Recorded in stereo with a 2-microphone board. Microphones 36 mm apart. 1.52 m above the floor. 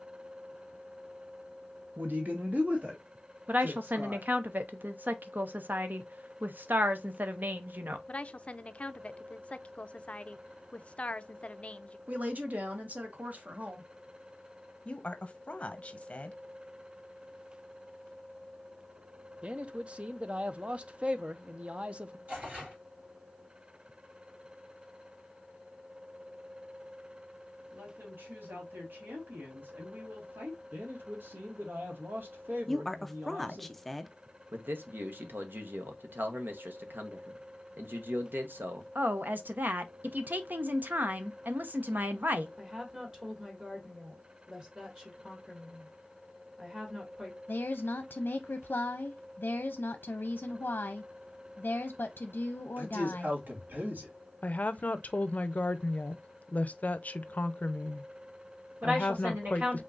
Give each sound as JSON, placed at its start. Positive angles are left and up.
{"t": 2.0, "sound": "a woman speaking", "side_deg": -65, "distance_m": 0.8}
{"t": 3.5, "sound": "a woman speaking", "side_deg": -60, "distance_m": 0.8}
{"t": 8.1, "sound": "a woman speaking", "side_deg": 35, "distance_m": 0.5}
{"t": 12.1, "sound": "a woman speaking", "side_deg": -50, "distance_m": 1.3}
{"t": 14.8, "sound": "a woman speaking", "side_deg": 35, "distance_m": 1.0}
{"t": 19.4, "sound": "a man speaking", "side_deg": -35, "distance_m": 0.6}
{"t": 22.3, "sound": "tearing paper", "side_deg": -40, "distance_m": 3.5}
{"t": 27.7, "sound": "a woman speaking", "side_deg": -75, "distance_m": 2.5}
{"t": 30.7, "sound": "a man speaking", "side_deg": -75, "distance_m": 1.9}
{"t": 32.7, "sound": "a woman speaking", "side_deg": 5, "distance_m": 0.6}
{"t": 34.5, "sound": "a man speaking", "side_deg": -75, "distance_m": 1.1}
{"t": 39.0, "sound": "a woman speaking", "side_deg": -60, "distance_m": 0.8}
{"t": 42.6, "sound": "a woman speaking", "side_deg": -25, "distance_m": 2.5}
{"t": 47.5, "sound": "a woman speaking", "side_deg": 70, "distance_m": 0.6}
{"t": 52.8, "sound": "a man speaking", "side_deg": -60, "distance_m": 2.0}
{"t": 54.4, "sound": "a woman speaking", "side_deg": 45, "distance_m": 0.6}
{"t": 58.8, "sound": "a woman speaking", "side_deg": -70, "distance_m": 3.0}